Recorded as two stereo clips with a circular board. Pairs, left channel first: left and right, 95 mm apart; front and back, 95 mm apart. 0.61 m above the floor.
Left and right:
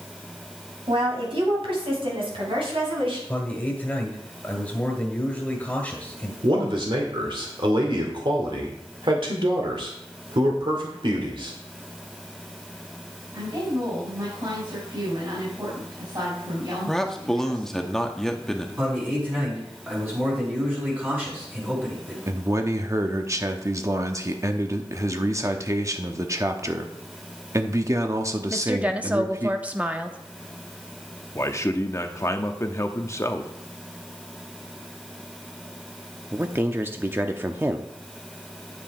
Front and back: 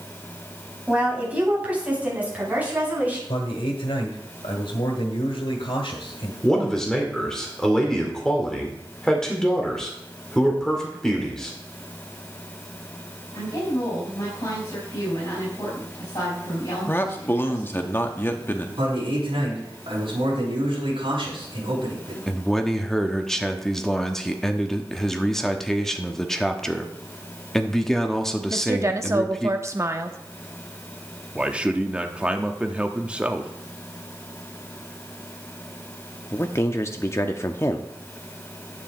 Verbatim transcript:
Well, if you will persist in this perverse resolution... On the eighth night, I was more than usually cautious. One of his neighbors, a lady of quality, had two daughters who were perfect beauties. I'm getting old, and my clients are few and unimportant, aside from young... Perhaps balloons had not yet been... On the eighth night, I was more than usually cautious in opening it. And when he heard her chant these lines, he ended his recitation of the chapter, and began also to Mister sing. Mister Dennis Oglethorpe smiled. Why should he not climb up and help himself? What danger is to be dreaded from him?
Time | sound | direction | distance
0.9 | a woman speaking | 105° right | 4 m
3.3 | a man speaking | 15° left | 1.7 m
6.4 | a man speaking | 80° right | 2.0 m
13.3 | a woman speaking | 45° right | 4 m
16.9 | a man speaking | 10° left | 1.0 m
18.8 | a man speaking | 160° right | 5.5 m
22.3 | a man speaking | 80° right | 0.9 m
28.5 | a woman speaking | 155° right | 0.8 m
31.4 | a man speaking | 110° left | 0.9 m
36.3 | a man speaking | 40° right | 0.7 m